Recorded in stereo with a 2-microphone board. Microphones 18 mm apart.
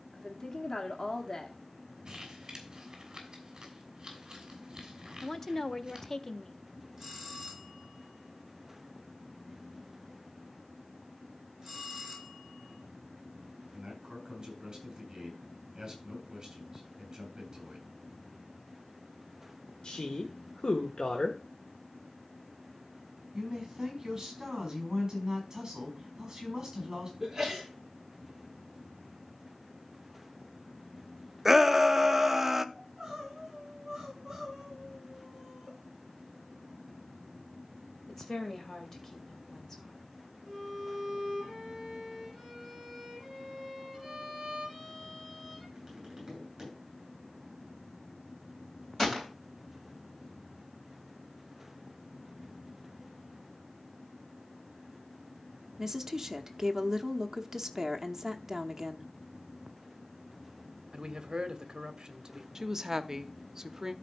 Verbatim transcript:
I've been thinking about it all day. I want to know where you are taking me. When that car comes abreast of the gate, ask no questions and jump into it. She? Who, daughter? You may thank your stars you weren't in that tussle, else you must have lost... It's very hard to keep in one's heart. Missus Touchette gave a little look of despair and sat down again. And we have heard of the corruption to be... She was happy, supreme...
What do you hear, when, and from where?
0.1 s a woman speaking: 35° left (ahead or behind), 1.0 m
2.0 s crumpling: 40° right (ahead or behind), 3 m
5.2 s a woman speaking: 30° left (ahead or behind), 0.7 m
7.0 s a bell: 25° right (ahead or behind), 5 m
13.7 s a man speaking: 30° right (ahead or behind), 5 m
19.8 s a woman speaking: 55° left (ahead or behind), 1.2 m
23.3 s a man speaking: 35° right (ahead or behind), 5 m
27.2 s a sneeze: 25° right (ahead or behind), 7.5 m
31.4 s a shout: 20° right (ahead or behind), 0.6 m
32.8 s crying: 25° right (ahead or behind), 5.5 m
38.1 s a woman speaking: 20° left (ahead or behind), 2 m
40.5 s a violin: 5° right (ahead or behind), 5.5 m
45.8 s tapping: 30° right (ahead or behind), 6 m
49.0 s a gunshot: 5° left (ahead or behind), 3.5 m
55.8 s a woman speaking: 25° right (ahead or behind), 0.8 m
60.9 s a man speaking: 45° right (ahead or behind), 1.2 m
62.5 s a woman speaking: 30° right (ahead or behind), 0.7 m